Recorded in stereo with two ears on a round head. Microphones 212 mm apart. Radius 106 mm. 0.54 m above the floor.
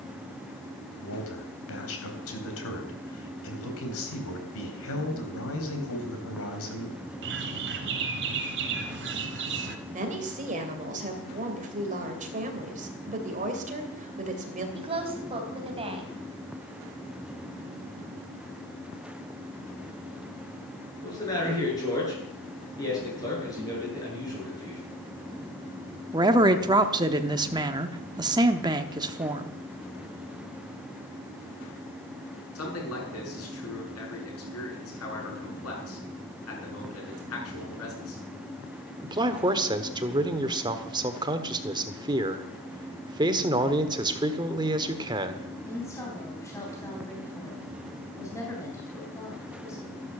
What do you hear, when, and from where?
1.0 s a man speaking: 65° left (ahead or behind), 3.5 m
7.2 s a bird: 50° right (ahead or behind), 1.7 m
9.9 s a woman speaking: 35° right (ahead or behind), 3 m
14.8 s a woman speaking: 25° right (ahead or behind), 3.5 m
21.0 s a man speaking: 15° left (ahead or behind), 9 m
26.1 s a man speaking: 20° right (ahead or behind), 0.9 m
32.5 s a man speaking: 65° left (ahead or behind), 6.5 m
39.0 s a man speaking: 20° right (ahead or behind), 1.2 m
45.6 s a woman speaking: 15° left (ahead or behind), 3.5 m